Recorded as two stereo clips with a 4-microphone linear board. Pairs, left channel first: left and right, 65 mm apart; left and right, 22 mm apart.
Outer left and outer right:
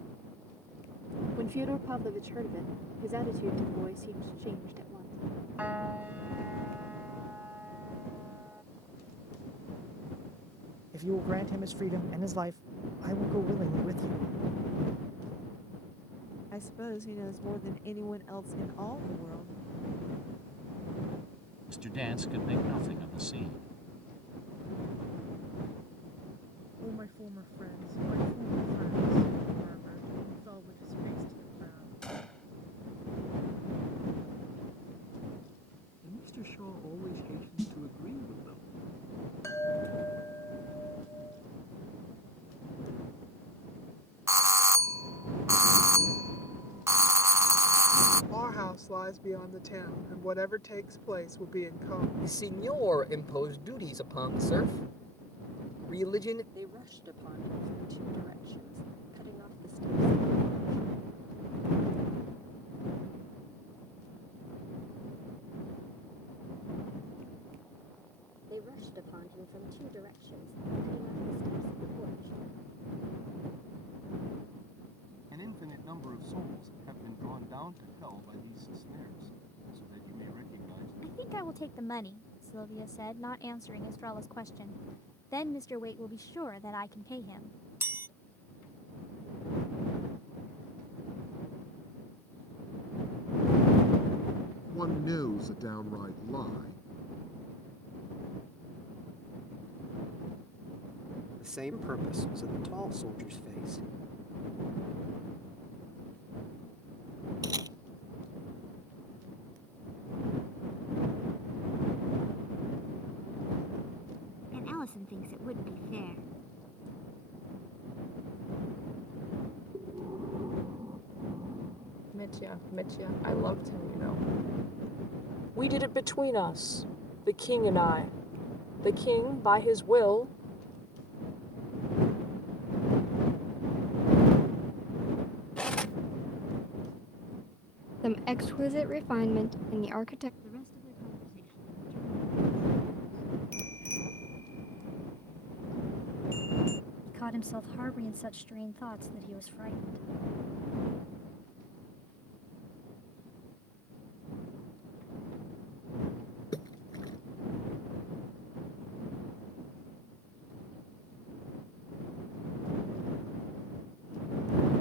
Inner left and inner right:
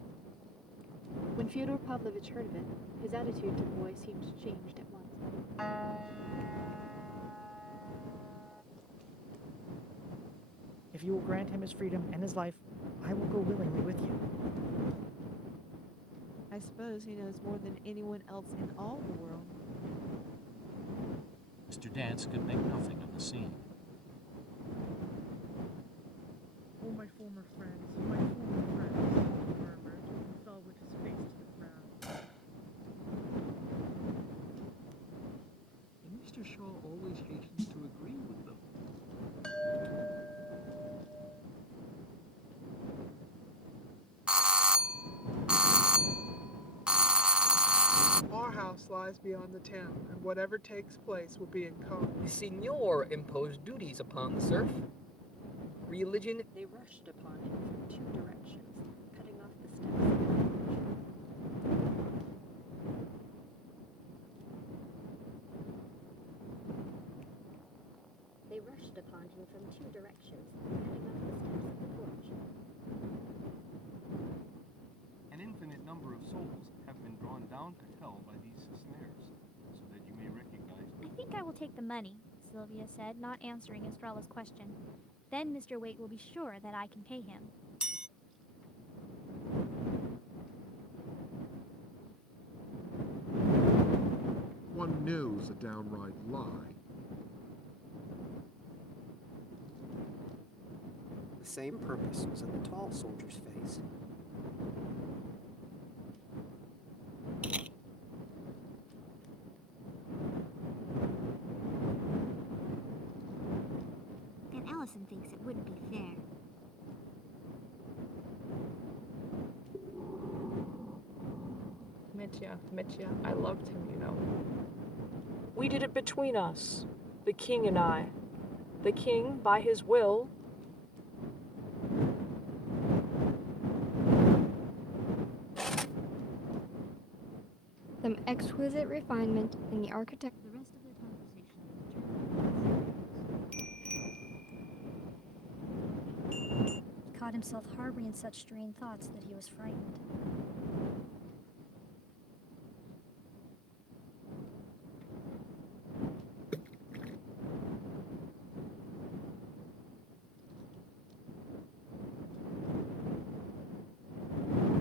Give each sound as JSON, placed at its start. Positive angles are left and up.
{"t": 1.4, "sound": "a woman speaking", "side_deg": -45}
{"t": 5.6, "sound": "a piano", "side_deg": -25}
{"t": 10.9, "sound": "a man speaking", "side_deg": -60}
{"t": 16.5, "sound": "a woman speaking", "side_deg": 40}
{"t": 21.7, "sound": "a man speaking", "side_deg": -10}
{"t": 26.8, "sound": "a woman speaking", "side_deg": -60}
{"t": 32.0, "sound": "a gunshot", "side_deg": 10}
{"t": 36.0, "sound": "a man speaking", "side_deg": 35}
{"t": 37.6, "sound": "a snare drum", "side_deg": -5}
{"t": 39.4, "sound": "a chime", "side_deg": 45}
{"t": 44.3, "sound": "a doorbell", "side_deg": -45}
{"t": 48.3, "sound": "a woman speaking", "side_deg": 55}
{"t": 52.2, "sound": "a man speaking", "side_deg": 70}
{"t": 56.5, "sound": "a woman speaking", "side_deg": -80}
{"t": 68.5, "sound": "a woman speaking", "side_deg": -70}
{"t": 75.3, "sound": "a man speaking", "side_deg": -80}
{"t": 81.0, "sound": "a woman speaking", "side_deg": 60}
{"t": 87.8, "sound": "a chime", "side_deg": -35}
{"t": 94.7, "sound": "a man speaking", "side_deg": 70}
{"t": 101.4, "sound": "a man speaking", "side_deg": -10}
{"t": 107.4, "sound": "a camera shutter", "side_deg": -70}
{"t": 114.5, "sound": "a woman speaking", "side_deg": 20}
{"t": 119.7, "sound": "breathing", "side_deg": -80}
{"t": 122.1, "sound": "a woman speaking", "side_deg": 60}
{"t": 125.6, "sound": "a woman speaking", "side_deg": 85}
{"t": 135.6, "sound": "cutlery clinking", "side_deg": 15}
{"t": 138.0, "sound": "a woman speaking", "side_deg": 0}
{"t": 140.4, "sound": "a woman speaking", "side_deg": 20}
{"t": 143.5, "sound": "a bicycle bell", "side_deg": 40}
{"t": 147.1, "sound": "a woman speaking", "side_deg": 20}
{"t": 156.5, "sound": "a splash", "side_deg": 80}